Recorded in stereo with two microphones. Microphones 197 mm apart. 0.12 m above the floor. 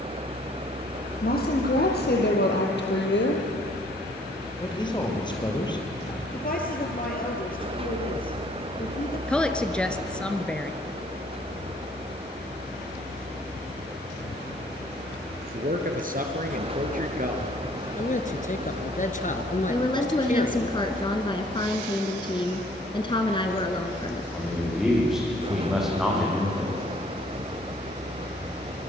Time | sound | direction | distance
1.2 | a woman speaking | 50° left (ahead or behind) | 4 m
4.6 | a man speaking | 25° left (ahead or behind) | 3.5 m
6.3 | a woman speaking | 50° left (ahead or behind) | 3 m
9.3 | a woman speaking | 5° left (ahead or behind) | 1.3 m
15.5 | a man speaking | 45° right (ahead or behind) | 2.5 m
18.0 | a man speaking | 40° left (ahead or behind) | 1.7 m
19.7 | a woman speaking | 25° left (ahead or behind) | 1.3 m
24.3 | a man speaking | centre (ahead or behind) | 6.5 m